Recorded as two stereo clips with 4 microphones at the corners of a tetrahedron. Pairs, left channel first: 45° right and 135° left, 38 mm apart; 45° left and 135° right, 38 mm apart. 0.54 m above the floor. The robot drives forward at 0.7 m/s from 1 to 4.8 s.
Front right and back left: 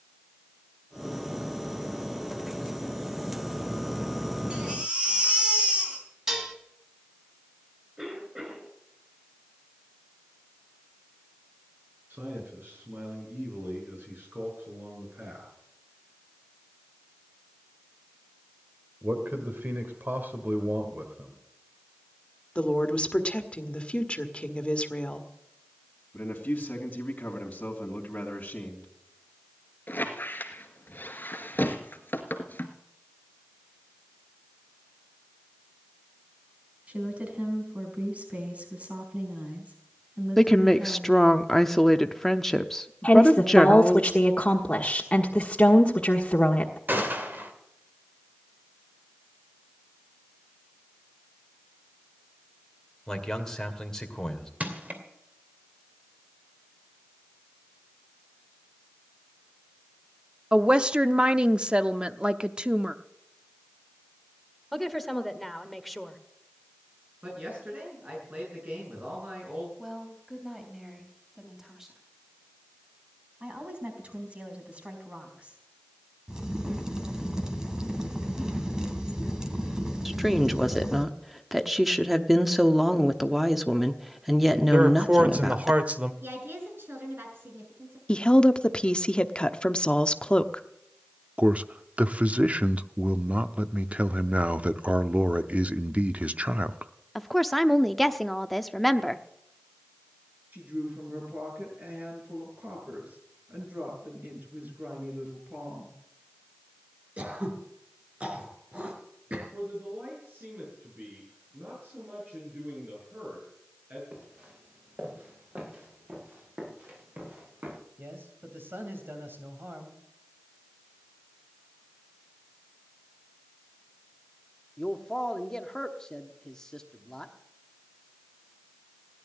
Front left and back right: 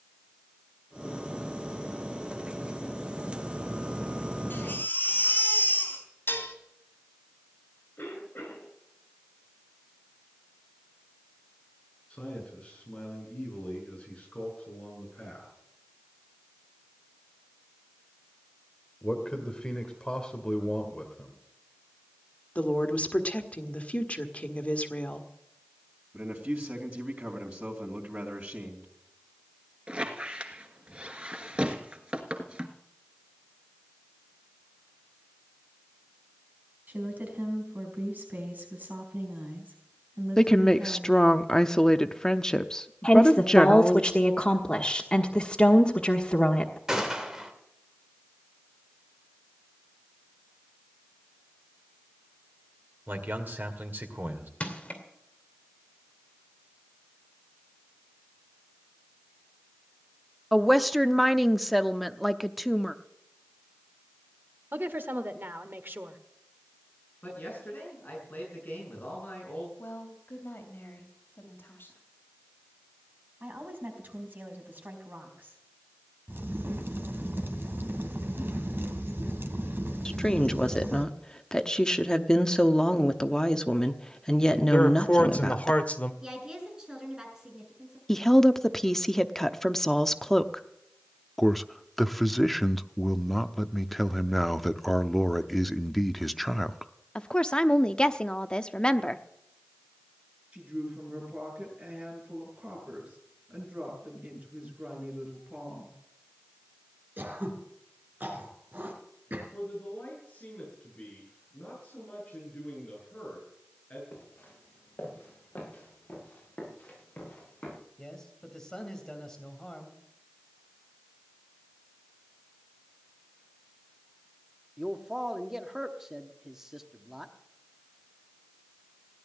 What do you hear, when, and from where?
4.5 s a baby crying: 75° left, 4.5 m
6.3 s dishes clattering: 60° left, 2.5 m
8.0 s a cough: 65° left, 7.5 m
12.1 s a man speaking: 105° left, 8 m
19.0 s a man speaking: 115° left, 1.9 m
22.6 s a woman speaking: 5° left, 1.6 m
26.1 s a man speaking: 95° right, 3 m
29.9 s a squeak: 80° right, 1.6 m
36.9 s a woman speaking: 175° right, 4.5 m
40.4 s a woman speaking: 20° left, 0.6 m
43.0 s a woman speaking: 5° right, 1.3 m
46.9 s a gunshot: 150° left, 2.5 m
53.1 s a man speaking: 120° right, 2 m
54.6 s crushing: 95° left, 2.5 m
60.5 s a woman speaking: 135° left, 0.7 m
64.7 s a woman speaking: 135° right, 1.4 m
67.2 s a man speaking: 85° left, 7.5 m
69.8 s a woman speaking: 55° left, 3 m
73.4 s a woman speaking: 170° right, 4 m
76.3 s a crack: 150° right, 2 m
80.0 s a woman speaking: 55° left, 0.9 m
84.7 s a man speaking: 90° left, 1.5 m
86.2 s a woman speaking: 150° left, 6 m
88.1 s a woman speaking: 25° right, 0.7 m
91.4 s a man speaking: 130° left, 0.7 m
97.2 s a woman speaking: 40° left, 0.7 m
100.5 s a woman speaking: 170° left, 7.5 m
107.2 s throat clearing: 170° right, 3 m
109.5 s a man speaking: 100° left, 8 m
114.1 s footsteps: 85° left, 7 m; by 117.8 s 100° left, 9 m
118.0 s a man speaking: 120° left, 2.5 m
124.8 s a man speaking: 75° right, 1.3 m